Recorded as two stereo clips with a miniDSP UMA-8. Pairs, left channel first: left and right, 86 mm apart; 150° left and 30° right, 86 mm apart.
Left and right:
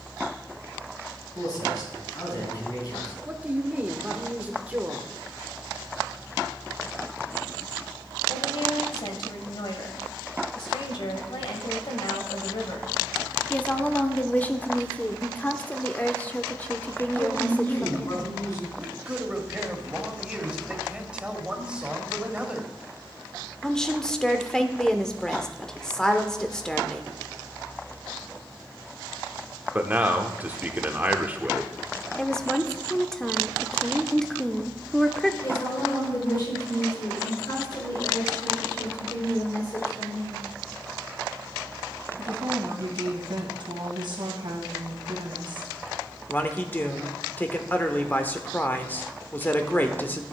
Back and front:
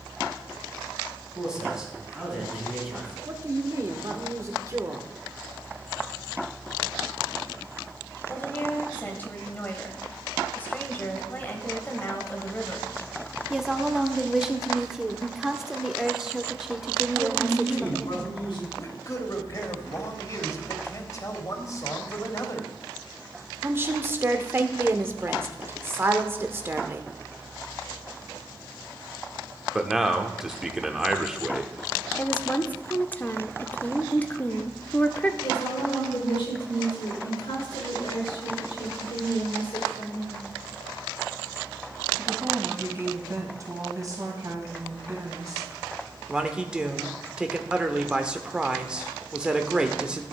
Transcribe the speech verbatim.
Forse allora invece. What do you mean? What music jaw? In the nearing century Neuter, a stranger might enter at the mouth of the river. He has all along been wishing to meet you and constantly urged Chokichi to bring you a message from him. Well, music good or a pair of long ears that can't tell one song from another. Conscience stirred faintly in his breast, but he silenced it sternly. But now, to speak in an Irish way. There was once upon a time a king and queen who were perfect all along the wishing to meet you and constantly urged Chokichi to bring you a message from him. Before we gave vent to all this sarcasm and bitterness, Ranaki Doom, taken utterly by surprise, was at a great disadvantage.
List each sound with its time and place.
1.4 s a man speaking: 50° left, 3.5 m
3.3 s a man speaking: 30° right, 1.0 m
8.3 s a woman speaking: 80° left, 1.8 m
13.5 s a woman speaking: 50° left, 0.7 m
17.1 s a man speaking: 130° left, 5 m
18.8 s a man speaking: 165° right, 1.7 m
23.6 s a woman speaking: 15° left, 0.8 m
29.8 s a man speaking: 105° right, 0.9 m
32.2 s a woman speaking: 165° left, 0.7 m
35.4 s a woman speaking: 130° left, 5 m
42.2 s a woman speaking: 80° right, 2.5 m
46.3 s a man speaking: 40° left, 0.9 m